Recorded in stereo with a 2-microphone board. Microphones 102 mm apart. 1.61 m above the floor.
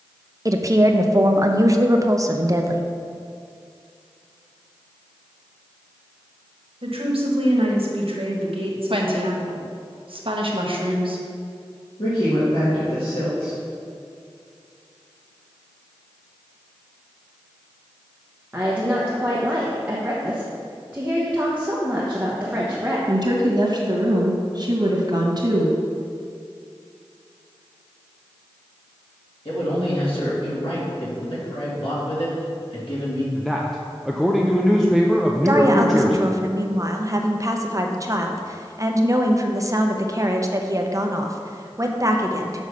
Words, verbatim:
It appeared in a form unusually repulsive and deadly. The troops of Leonidas betrayed the gates of the twenty. capital. Spanish mushrooms. Ricky went back to the sills. I did not quite like, at breakfast, to hear you talk so much about the French brat. When Turkey left the room, she would have gone too. It would only have served me right if the liquor I bought with it had given me that, according to a newspaper of Newark, Darya New Jersey. Alexandrovna, meanwhile, having pacified the child, and knowing from the sound of the carriage that he had gone off, went back again to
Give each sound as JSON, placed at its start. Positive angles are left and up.
{"t": 0.5, "sound": "a woman speaking", "side_deg": -35, "distance_m": 0.7}
{"t": 6.8, "sound": "a woman speaking", "side_deg": -75, "distance_m": 1.5}
{"t": 8.9, "sound": "a woman speaking", "side_deg": -65, "distance_m": 1.3}
{"t": 12.0, "sound": "a woman speaking", "side_deg": 75, "distance_m": 2.5}
{"t": 18.5, "sound": "a woman speaking", "side_deg": -15, "distance_m": 1.2}
{"t": 23.1, "sound": "a woman speaking", "side_deg": -45, "distance_m": 1.5}
{"t": 29.4, "sound": "a man speaking", "side_deg": 70, "distance_m": 3.0}
{"t": 33.3, "sound": "a man speaking", "side_deg": 0, "distance_m": 0.6}
{"t": 35.5, "sound": "a woman speaking", "side_deg": -35, "distance_m": 0.8}